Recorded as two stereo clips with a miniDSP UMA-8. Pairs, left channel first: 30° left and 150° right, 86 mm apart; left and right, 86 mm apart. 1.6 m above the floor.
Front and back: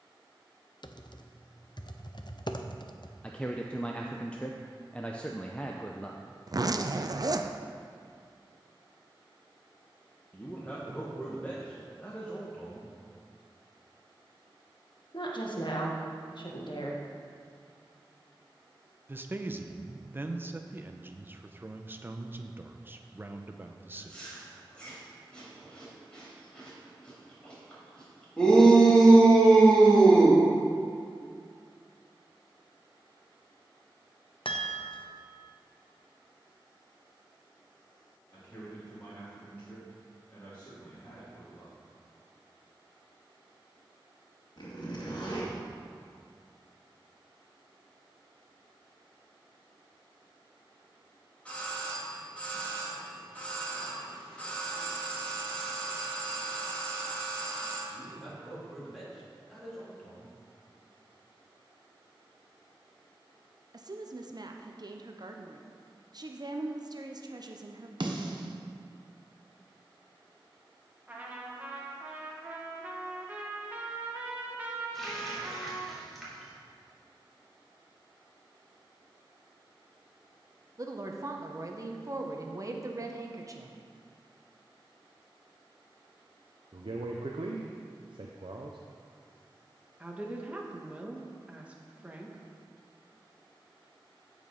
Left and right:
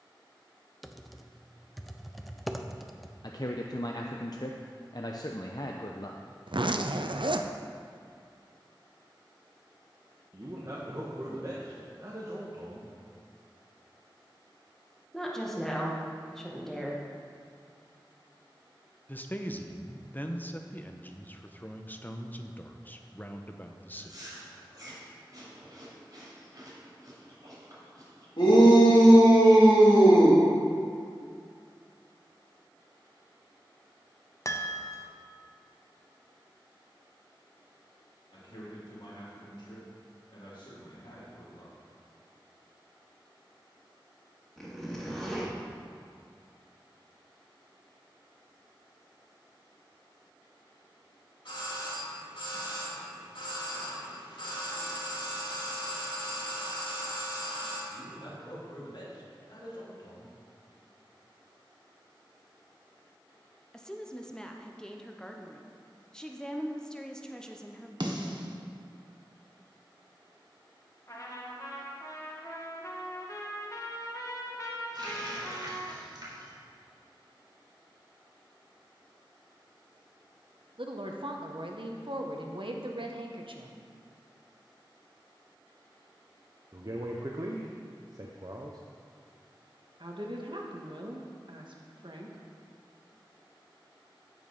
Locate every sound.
0.8 s typing on a keyboard: straight ahead, 0.6 m
3.2 s a man speaking: 105° left, 0.6 m
6.5 s a zipper: 105° right, 0.5 m
10.3 s a man speaking: 40° right, 1.4 m
15.1 s a woman speaking: 5° left, 1.8 m
19.1 s a man speaking: 150° left, 0.7 m
23.9 s chewing: 50° right, 4 m
28.4 s a shout: 110° left, 3 m
34.5 s a chime: 35° left, 0.8 m
38.3 s a man speaking: 100° left, 3 m
44.6 s a zipper: straight ahead, 3 m
51.5 s a doorbell: 105° left, 3 m
57.9 s a man speaking: 120° left, 3 m
63.7 s a woman speaking: 170° left, 0.8 m
68.0 s a snare drum: 120° right, 1.2 m
71.1 s a trumpet: 140° left, 1.4 m
74.9 s a running tap: 60° right, 3 m
80.8 s a woman speaking: 100° right, 1.2 m
86.7 s a man speaking: 130° right, 0.8 m
90.0 s a woman speaking: 75° right, 1.4 m